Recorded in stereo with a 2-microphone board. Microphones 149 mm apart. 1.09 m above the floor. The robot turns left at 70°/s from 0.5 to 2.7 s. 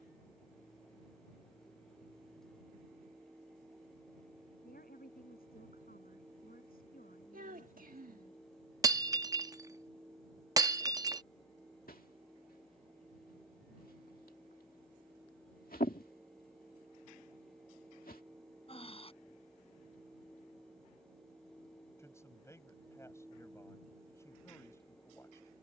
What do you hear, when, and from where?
4.6 s a woman speaking: 85° left
7.3 s a child speaking: 70° right (ahead or behind)
8.8 s breaking glass: 25° right (ahead or behind)
11.9 s a whoosh: 80° left
18.7 s breathing: 40° left (ahead or behind)
22.0 s a man speaking: 20° left (ahead or behind)